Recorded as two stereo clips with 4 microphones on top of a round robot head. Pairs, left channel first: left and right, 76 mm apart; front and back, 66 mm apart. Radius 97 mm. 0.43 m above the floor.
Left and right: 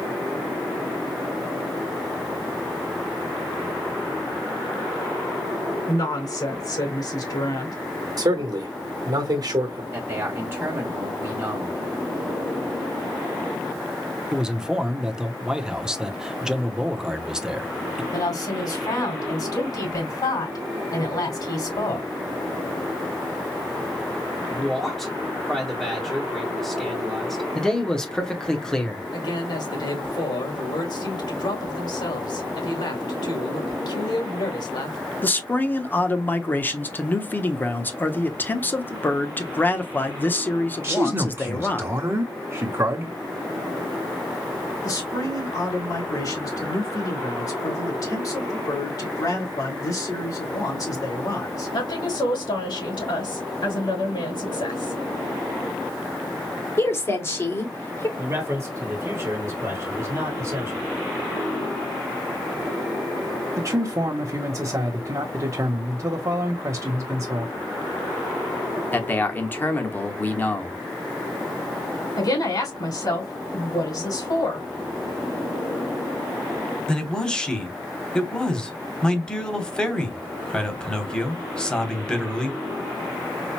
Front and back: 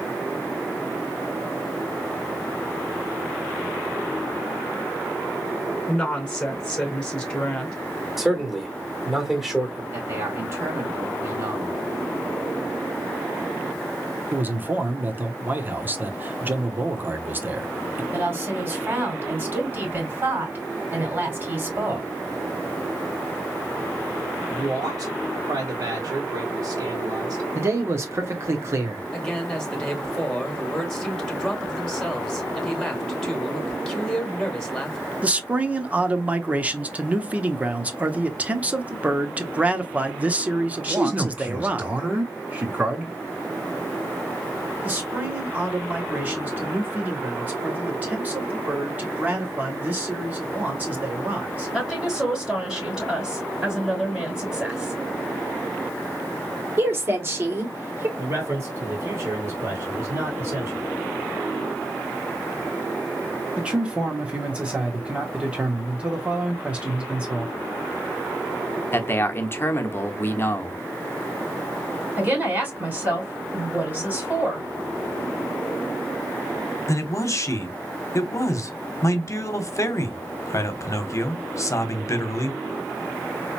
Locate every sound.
5.9 s a woman speaking: 80° left, 2 m
8.2 s a man speaking: 95° right, 1.2 m
9.9 s a man speaking: 145° right, 1.4 m
14.3 s a man speaking: 160° right, 0.9 m
18.1 s a woman speaking: 125° left, 3 m
24.5 s a man speaking: 175° left, 1.6 m
27.6 s a man speaking: 170° left, 1.0 m
29.1 s a man speaking: 85° left, 2.5 m
35.2 s a man speaking: 135° left, 0.9 m
40.8 s a man speaking: 125° right, 1.2 m
44.8 s a man speaking: 120° left, 2.5 m
51.7 s a woman speaking: 105° left, 2.5 m
56.8 s a woman speaking: 135° left, 2 m
58.2 s a man speaking: 140° right, 2 m
63.6 s a man speaking: 115° right, 1.0 m
68.9 s a man speaking: 35° left, 1.0 m
72.2 s a woman speaking: 125° left, 3 m
76.9 s a man speaking: 15° left, 1.2 m